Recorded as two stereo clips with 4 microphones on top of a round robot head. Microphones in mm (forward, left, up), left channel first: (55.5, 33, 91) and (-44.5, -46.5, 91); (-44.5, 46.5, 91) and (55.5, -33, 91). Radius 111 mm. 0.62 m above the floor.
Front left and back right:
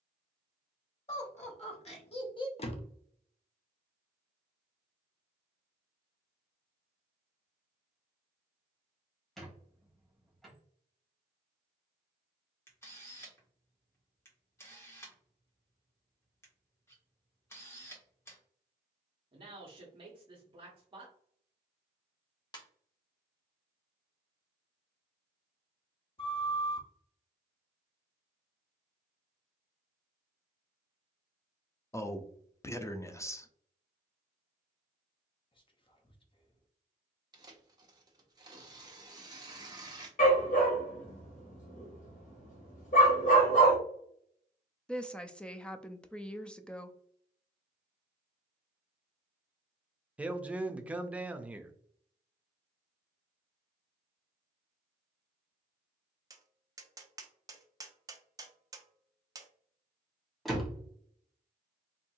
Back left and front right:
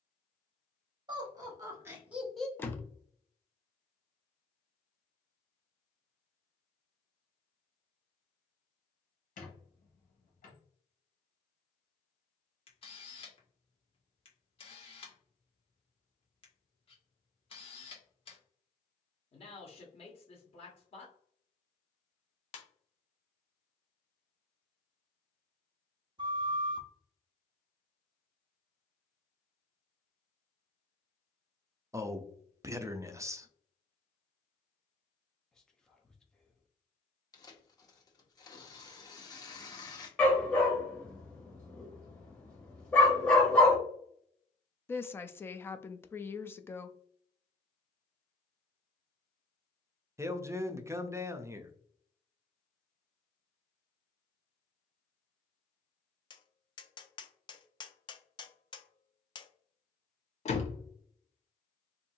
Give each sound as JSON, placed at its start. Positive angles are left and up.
{"t": 1.1, "sound": "laughter", "azimuth_deg": 15, "distance_m": 2.5}
{"t": 2.6, "sound": "a door slam", "azimuth_deg": 70, "distance_m": 0.6}
{"t": 9.4, "sound": "a squeak", "azimuth_deg": 125, "distance_m": 1.2}
{"t": 12.7, "sound": "a camera shutter", "azimuth_deg": 105, "distance_m": 1.6}
{"t": 19.3, "sound": "a man speaking", "azimuth_deg": 170, "distance_m": 1.3}
{"t": 22.5, "sound": "a ringtone", "azimuth_deg": 100, "distance_m": 1.2}
{"t": 26.2, "sound": "a flute", "azimuth_deg": 5, "distance_m": 0.9}
{"t": 31.9, "sound": "a man speaking", "azimuth_deg": 0, "distance_m": 0.6}
{"t": 35.5, "sound": "whispering", "azimuth_deg": 60, "distance_m": 0.9}
{"t": 37.3, "sound": "tearing paper", "azimuth_deg": 180, "distance_m": 1.2}
{"t": 40.2, "sound": "a dog barking", "azimuth_deg": 60, "distance_m": 1.5}
{"t": 44.9, "sound": "a woman speaking", "azimuth_deg": 110, "distance_m": 0.5}
{"t": 50.2, "sound": "a man speaking", "azimuth_deg": -75, "distance_m": 0.7}
{"t": 56.3, "sound": "tapping", "azimuth_deg": 170, "distance_m": 0.8}
{"t": 60.5, "sound": "a door slam", "azimuth_deg": 130, "distance_m": 1.2}